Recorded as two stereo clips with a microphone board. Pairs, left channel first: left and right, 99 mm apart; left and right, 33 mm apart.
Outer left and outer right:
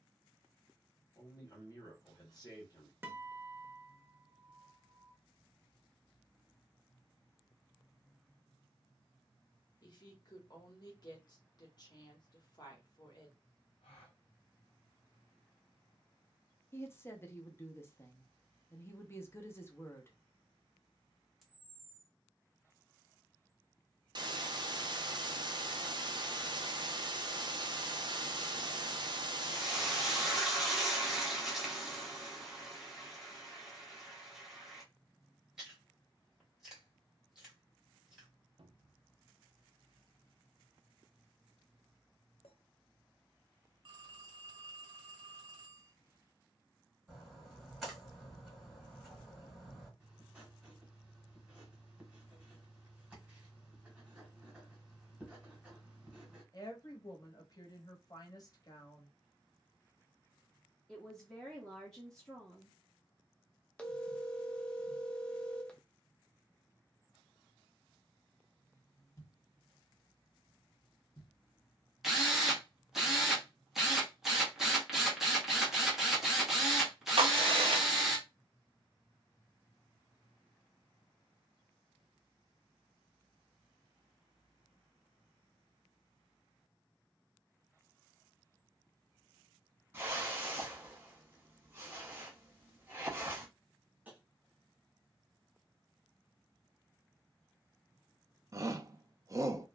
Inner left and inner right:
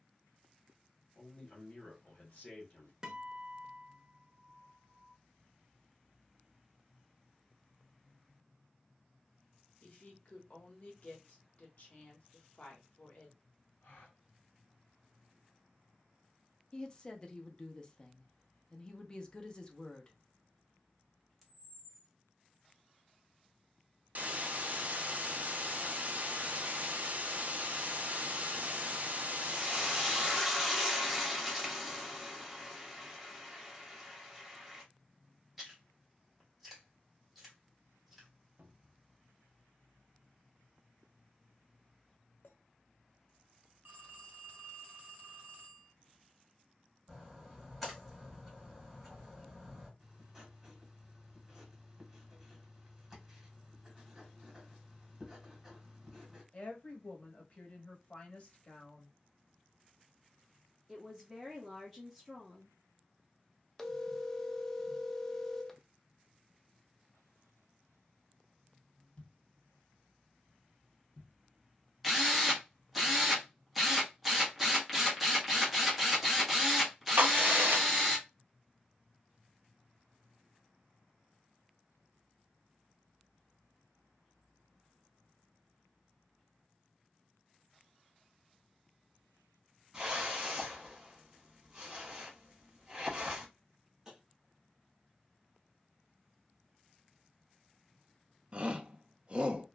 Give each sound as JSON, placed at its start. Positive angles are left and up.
{"t": 1.1, "sound": "a man speaking", "side_deg": 40, "distance_m": 1.4}
{"t": 3.0, "sound": "a guitar", "side_deg": -20, "distance_m": 0.6}
{"t": 9.8, "sound": "a woman speaking", "side_deg": 45, "distance_m": 1.1}
{"t": 13.8, "sound": "a gasp", "side_deg": 80, "distance_m": 1.2}
{"t": 16.7, "sound": "a woman speaking", "side_deg": 25, "distance_m": 0.6}
{"t": 21.4, "sound": "a camera shutter", "side_deg": 5, "distance_m": 1.1}
{"t": 24.1, "sound": "a hiss", "side_deg": -50, "distance_m": 0.5}
{"t": 29.4, "sound": "frying", "side_deg": -5, "distance_m": 0.9}
{"t": 35.6, "sound": "chewing", "side_deg": -5, "distance_m": 1.4}
{"t": 38.6, "sound": "a cupboard door", "side_deg": -70, "distance_m": 0.6}
{"t": 42.4, "sound": "a clink", "side_deg": 85, "distance_m": 1.1}
{"t": 43.9, "sound": "a phone ringing", "side_deg": -50, "distance_m": 1.0}
{"t": 47.1, "sound": "a splash", "side_deg": 0, "distance_m": 1.7}
{"t": 50.0, "sound": "writing", "side_deg": -10, "distance_m": 1.3}
{"t": 56.5, "sound": "a woman speaking", "side_deg": 40, "distance_m": 0.9}
{"t": 60.9, "sound": "a woman speaking", "side_deg": 5, "distance_m": 0.7}
{"t": 63.8, "sound": "a phone ringing", "side_deg": 10, "distance_m": 0.6}
{"t": 69.2, "sound": "a thud", "side_deg": 30, "distance_m": 0.7}
{"t": 72.0, "sound": "a drill", "side_deg": -5, "distance_m": 1.0}
{"t": 77.2, "sound": "a crack", "side_deg": -70, "distance_m": 0.9}
{"t": 89.9, "sound": "a whoosh", "side_deg": -20, "distance_m": 1.1}
{"t": 94.0, "sound": "tapping", "side_deg": -15, "distance_m": 0.8}
{"t": 98.5, "sound": "a shout", "side_deg": -30, "distance_m": 0.5}